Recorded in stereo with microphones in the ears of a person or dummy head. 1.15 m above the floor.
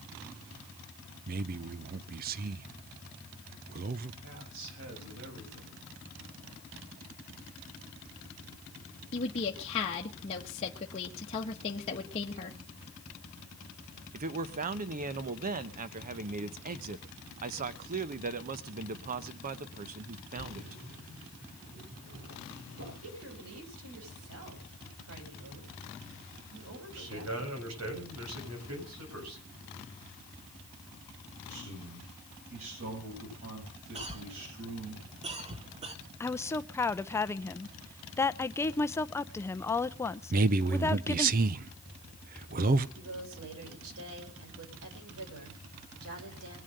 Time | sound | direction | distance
1.3 | a man speaking | 45° right (ahead or behind) | 0.6 m
4.2 | a man speaking | 65° right (ahead or behind) | 6.5 m
9.1 | a woman speaking | 30° left (ahead or behind) | 1.3 m
14.1 | a man speaking | 40° right (ahead or behind) | 0.8 m
20.3 | a splash | 60° right (ahead or behind) | 9 m
23.0 | a woman speaking | 85° right | 6 m
26.9 | a man speaking | 85° right | 7 m
31.5 | a man speaking | 70° right (ahead or behind) | 8 m
34.0 | a cough | 25° right (ahead or behind) | 1.6 m
36.2 | a woman speaking | 15° left (ahead or behind) | 0.6 m
40.3 | a man speaking | 40° right (ahead or behind) | 0.7 m
43.0 | a woman speaking | 80° right | 5 m